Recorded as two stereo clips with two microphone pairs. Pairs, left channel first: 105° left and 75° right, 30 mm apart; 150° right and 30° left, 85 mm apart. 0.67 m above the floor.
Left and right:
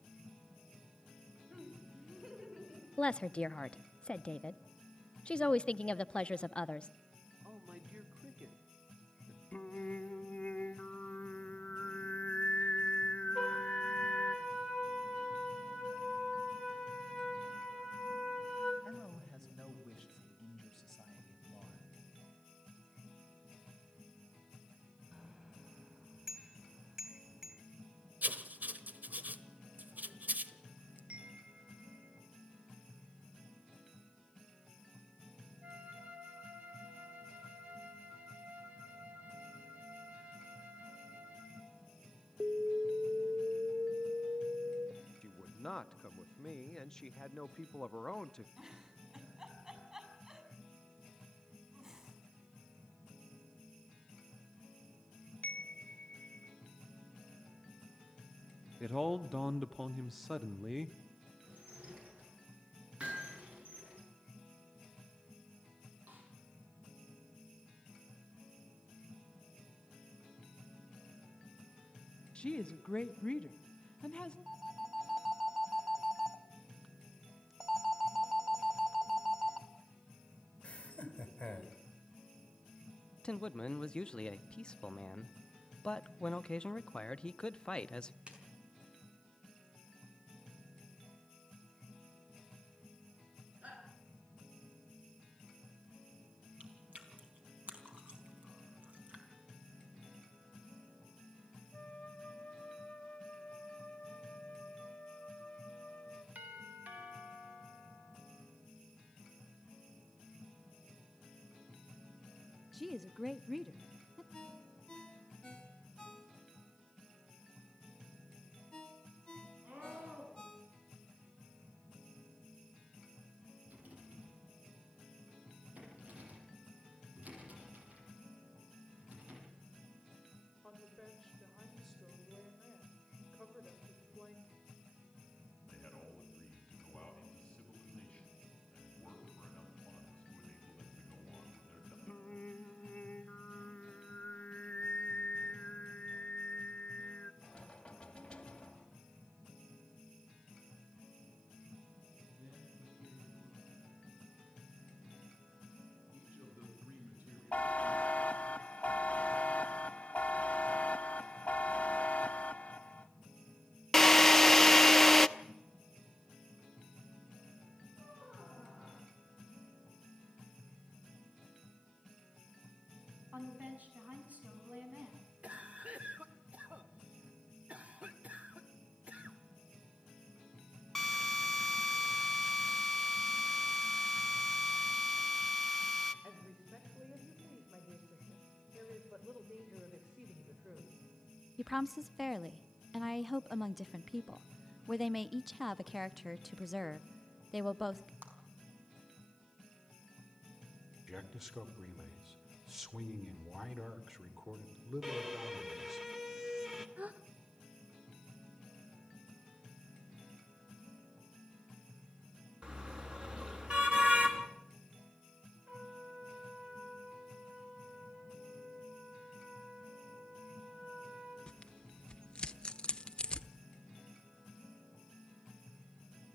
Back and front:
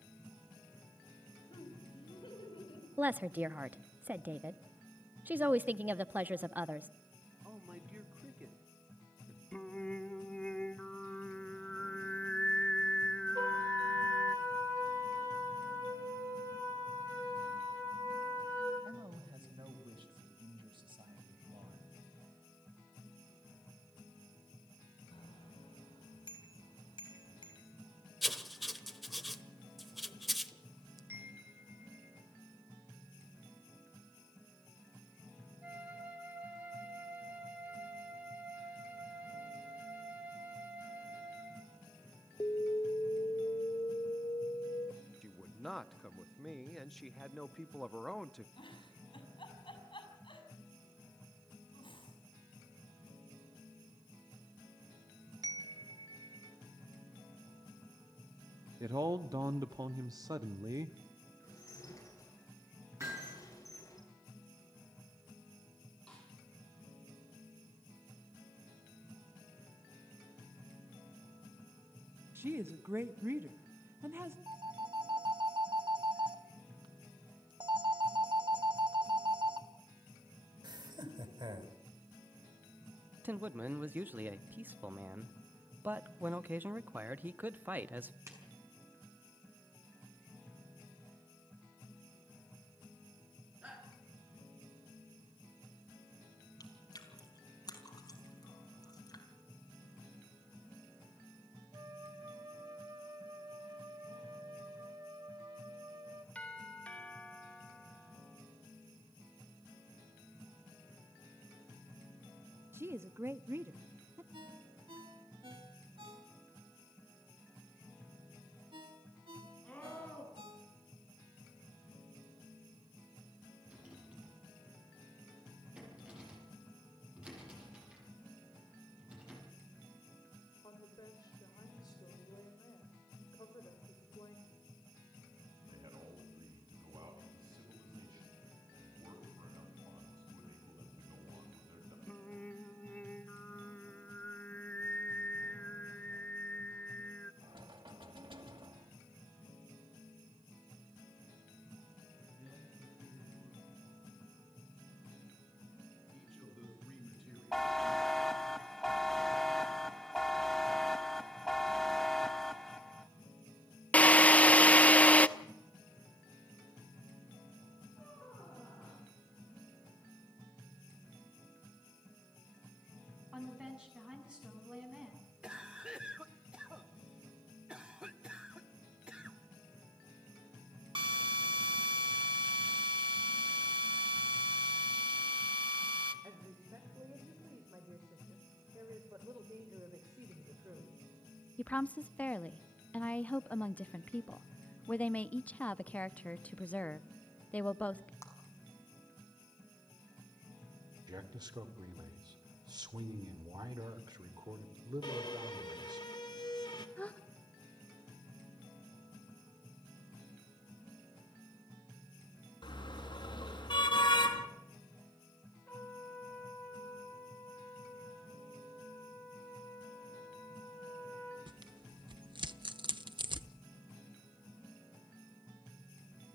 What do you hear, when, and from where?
1.5 s laughter: 130° right, 3.5 m; by 2.9 s 145° right, 4.5 m
3.0 s a woman speaking: 90° left, 0.5 m
7.4 s a man speaking: 40° right, 1.7 m
9.5 s singing: 135° left, 1.0 m
13.3 s a trumpet: straight ahead, 8.5 m
18.8 s a man speaking: 20° left, 3 m
25.1 s a bicycle bell: 145° right, 4 m
28.2 s writing: 55° right, 1.2 m
31.1 s a chime: 30° right, 1.5 m
35.6 s a flute: 40° right, 2.5 m
42.4 s an alarm: 95° right, 0.9 m
45.2 s a man speaking: 135° left, 0.5 m
48.6 s a giggle: 140° right, 6.5 m
55.4 s a chime: 70° left, 0.6 m
58.8 s a man speaking: 10° left, 0.7 m
61.4 s dishes clattering: 95° right, 7.5 m
63.0 s hammering: 20° right, 9.5 m
66.1 s a snare drum: 65° right, 8 m
72.3 s a woman speaking: 75° left, 1.0 m
74.5 s a phone ringing: 10° left, 1.6 m
80.6 s laughter: 50° left, 3.5 m
83.2 s a man speaking: 80° left, 0.6 m
88.3 s a clap: 25° right, 6 m
93.6 s a shout: 40° right, 8 m
96.6 s chewing: 110° right, 4 m
101.7 s a flute: 55° left, 1.0 m
106.3 s a doorbell: 75° right, 3.5 m
112.7 s a woman speaking: 10° left, 0.5 m
114.3 s a ringtone: 35° left, 4 m
119.6 s a scream: 70° right, 8.5 m
123.7 s a rattle: 45° right, 8.5 m
130.6 s a woman speaking: 160° right, 2 m
135.7 s a man speaking: 30° left, 5 m
142.1 s singing: 145° left, 0.8 m
147.4 s knocking: 45° left, 2.5 m
152.3 s a man speaking: 35° right, 6.5 m
156.1 s a man speaking: 55° right, 8 m
157.5 s a buzzer: 130° left, 0.7 m
163.9 s a drill: 175° left, 0.8 m
168.0 s a squeak: 65° right, 8.5 m
173.3 s a woman speaking: 45° right, 6.5 m
175.4 s a cough: 45° right, 2.0 m
180.9 s a drill: 25° left, 1.9 m
186.2 s a woman speaking: 15° right, 3 m
191.6 s a woman speaking: 155° right, 0.5 m
198.2 s a clap: 90° right, 4.5 m
201.1 s a man speaking: 5° left, 2 m
205.0 s a violin: 145° right, 2 m
207.0 s a gasp: 75° right, 1.2 m
212.6 s a car horn: 130° right, 3.5 m
215.7 s a trumpet: 80° right, 9 m
221.5 s tearing paper: 45° left, 0.8 m